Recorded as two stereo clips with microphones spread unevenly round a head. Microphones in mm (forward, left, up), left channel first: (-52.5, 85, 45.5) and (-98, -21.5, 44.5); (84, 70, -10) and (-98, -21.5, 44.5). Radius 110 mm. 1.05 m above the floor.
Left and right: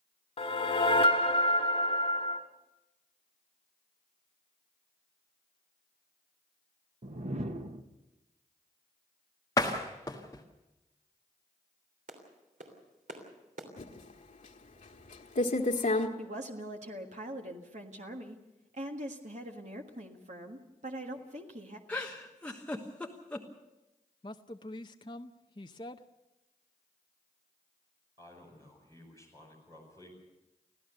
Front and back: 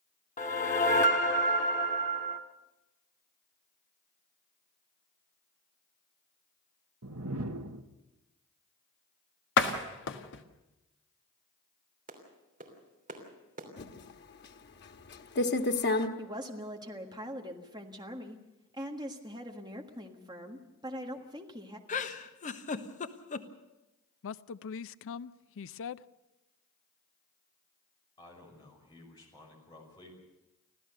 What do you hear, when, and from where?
0.4 s a whoosh: 85° left, 1.5 m
7.0 s a whoosh: 125° right, 1.3 m
9.6 s a door slam: 5° right, 1.4 m
12.1 s a clap: 95° right, 3.5 m
13.8 s typing on a keyboard: 65° left, 1.5 m
16.2 s a woman speaking: 80° right, 1.6 m
21.9 s a giggle: 15° right, 1.2 m
24.2 s a man speaking: 5° left, 0.6 m
28.2 s a man speaking: 45° right, 5.5 m